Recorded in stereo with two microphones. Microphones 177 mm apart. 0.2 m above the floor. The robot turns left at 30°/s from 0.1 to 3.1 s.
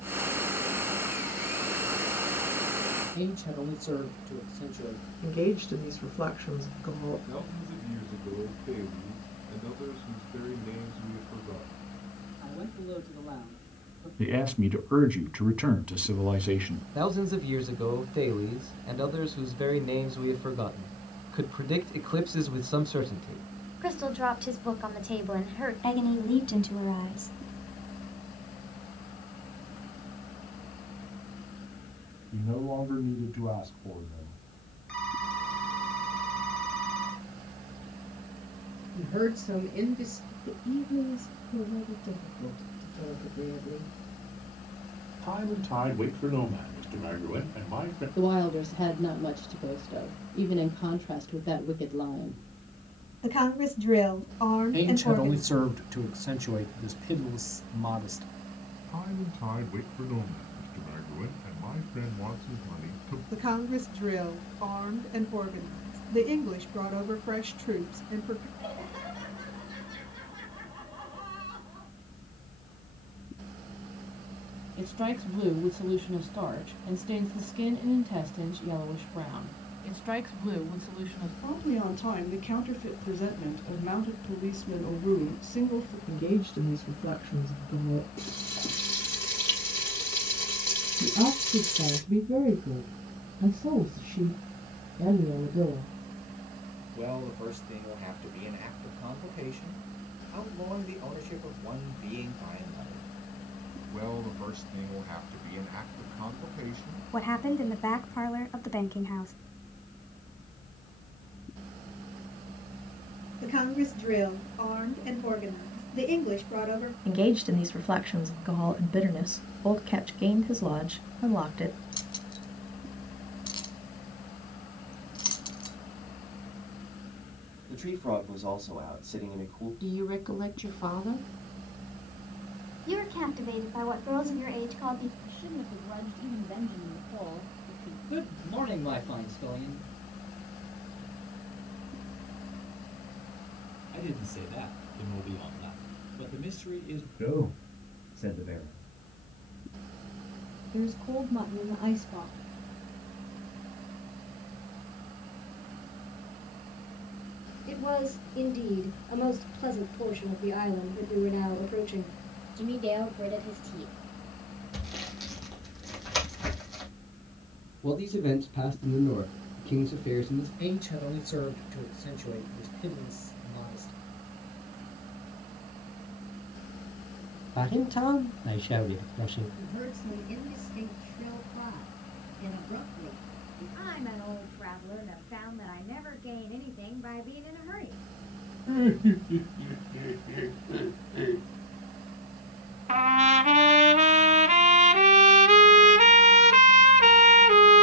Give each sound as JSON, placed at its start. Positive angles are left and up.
{"t": 3.1, "sound": "a man speaking", "side_deg": 15, "distance_m": 5.0}
{"t": 5.2, "sound": "a woman speaking", "side_deg": 15, "distance_m": 2.5}
{"t": 7.3, "sound": "a man speaking", "side_deg": -10, "distance_m": 1.6}
{"t": 12.4, "sound": "a man speaking", "side_deg": -25, "distance_m": 5.0}
{"t": 14.2, "sound": "a man speaking", "side_deg": -5, "distance_m": 1.4}
{"t": 16.9, "sound": "a man speaking", "side_deg": -25, "distance_m": 1.2}
{"t": 23.8, "sound": "a woman speaking", "side_deg": -5, "distance_m": 1.3}
{"t": 25.8, "sound": "a woman speaking", "side_deg": 30, "distance_m": 1.2}
{"t": 32.3, "sound": "a man speaking", "side_deg": 20, "distance_m": 6.5}
{"t": 34.9, "sound": "a phone ringing", "side_deg": 5, "distance_m": 2.5}
{"t": 39.0, "sound": "a woman speaking", "side_deg": -45, "distance_m": 2.5}
{"t": 40.3, "sound": "a woman speaking", "side_deg": 35, "distance_m": 3.5}
{"t": 45.2, "sound": "a man speaking", "side_deg": -15, "distance_m": 5.0}
{"t": 48.2, "sound": "a woman speaking", "side_deg": 20, "distance_m": 4.0}
{"t": 53.2, "sound": "a woman speaking", "side_deg": 35, "distance_m": 1.6}
{"t": 54.7, "sound": "a man speaking", "side_deg": -20, "distance_m": 1.2}
{"t": 58.9, "sound": "a man speaking", "side_deg": -25, "distance_m": 1.6}
{"t": 63.3, "sound": "a woman speaking", "side_deg": -35, "distance_m": 1.3}
{"t": 68.6, "sound": "laughter", "side_deg": -25, "distance_m": 5.0}
{"t": 74.8, "sound": "a woman speaking", "side_deg": -30, "distance_m": 4.5}
{"t": 79.8, "sound": "a woman speaking", "side_deg": -10, "distance_m": 1.0}
{"t": 81.4, "sound": "a woman speaking", "side_deg": 45, "distance_m": 1.7}
{"t": 86.1, "sound": "a woman speaking", "side_deg": 55, "distance_m": 2.0}
{"t": 88.2, "sound": "frying", "side_deg": 15, "distance_m": 5.5}
{"t": 91.0, "sound": "a woman speaking", "side_deg": -45, "distance_m": 3.0}
{"t": 97.0, "sound": "a man speaking", "side_deg": -40, "distance_m": 3.0}
{"t": 103.9, "sound": "a man speaking", "side_deg": -25, "distance_m": 1.6}
{"t": 107.1, "sound": "a woman speaking", "side_deg": 15, "distance_m": 1.2}
{"t": 113.4, "sound": "a woman speaking", "side_deg": 45, "distance_m": 2.0}
{"t": 117.0, "sound": "a woman speaking", "side_deg": -5, "distance_m": 1.2}
{"t": 121.9, "sound": "keys jangling", "side_deg": 25, "distance_m": 1.1}
{"t": 127.7, "sound": "a man speaking", "side_deg": -25, "distance_m": 5.0}
{"t": 129.8, "sound": "a woman speaking", "side_deg": 25, "distance_m": 2.0}
{"t": 132.9, "sound": "a woman speaking", "side_deg": -25, "distance_m": 1.7}
{"t": 135.2, "sound": "a woman speaking", "side_deg": -15, "distance_m": 4.0}
{"t": 138.1, "sound": "a man speaking", "side_deg": 45, "distance_m": 3.0}
{"t": 143.9, "sound": "a man speaking", "side_deg": 45, "distance_m": 2.5}
{"t": 147.2, "sound": "a man speaking", "side_deg": 65, "distance_m": 3.0}
{"t": 150.7, "sound": "a woman speaking", "side_deg": -25, "distance_m": 4.5}
{"t": 157.7, "sound": "a woman speaking", "side_deg": 50, "distance_m": 1.7}
{"t": 162.6, "sound": "a woman speaking", "side_deg": -30, "distance_m": 3.5}
{"t": 164.7, "sound": "sawing", "side_deg": 0, "distance_m": 4.0}
{"t": 167.8, "sound": "a man speaking", "side_deg": 40, "distance_m": 1.5}
{"t": 170.6, "sound": "a man speaking", "side_deg": 65, "distance_m": 3.0}
{"t": 177.6, "sound": "a man speaking", "side_deg": 30, "distance_m": 1.1}
{"t": 179.6, "sound": "a woman speaking", "side_deg": 50, "distance_m": 2.5}
{"t": 183.8, "sound": "a woman speaking", "side_deg": 20, "distance_m": 3.0}
{"t": 188.7, "sound": "laughter", "side_deg": -30, "distance_m": 4.0}
{"t": 192.9, "sound": "a trumpet", "side_deg": -45, "distance_m": 0.8}